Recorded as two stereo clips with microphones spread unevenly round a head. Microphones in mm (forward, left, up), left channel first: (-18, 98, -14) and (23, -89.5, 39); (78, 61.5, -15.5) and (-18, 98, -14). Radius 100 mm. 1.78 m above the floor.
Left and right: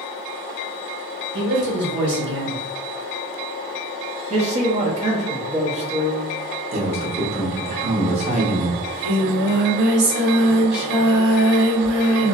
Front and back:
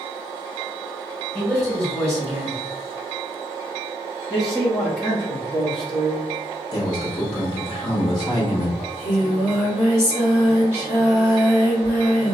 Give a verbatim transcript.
He lifted his voice again. You see what a country goes through. Det var så fort han hamnade i You are my sunshine, my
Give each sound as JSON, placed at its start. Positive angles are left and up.
{"t": 1.3, "sound": "a man speaking", "azimuth_deg": -100, "distance_m": 1.7}
{"t": 4.3, "sound": "a man speaking", "azimuth_deg": -100, "distance_m": 0.8}
{"t": 6.7, "sound": "a man speaking", "azimuth_deg": -65, "distance_m": 0.9}
{"t": 8.8, "sound": "singing", "azimuth_deg": -50, "distance_m": 1.4}